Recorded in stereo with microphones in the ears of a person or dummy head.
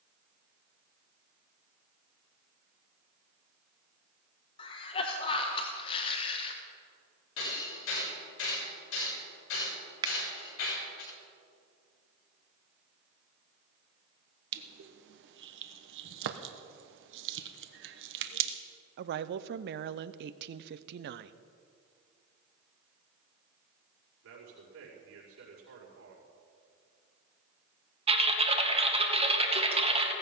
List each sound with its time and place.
4.6 s a cough: 30° left (ahead or behind), 1.3 m
7.4 s hammering: 75° left (ahead or behind), 7 m
10.0 s a finger snap: 25° right (ahead or behind), 0.6 m
14.5 s crushing: 65° right (ahead or behind), 1.1 m
19.0 s a woman speaking: 60° right (ahead or behind), 0.7 m
24.2 s a man speaking: 90° right, 5.5 m
28.1 s typing on a keyboard: 35° right (ahead or behind), 1.7 m